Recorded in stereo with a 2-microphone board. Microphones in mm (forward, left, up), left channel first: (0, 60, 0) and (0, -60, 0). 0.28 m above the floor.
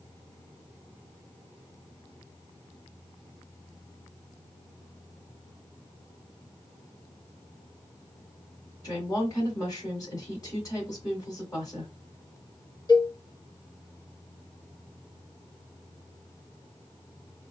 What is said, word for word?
Drain one can of mushrooms and heat two tablespoonfuls of butter.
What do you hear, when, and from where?
8.8 s a woman speaking: 30° left (ahead or behind), 1.6 m
12.9 s a cowbell: 40° left (ahead or behind), 0.6 m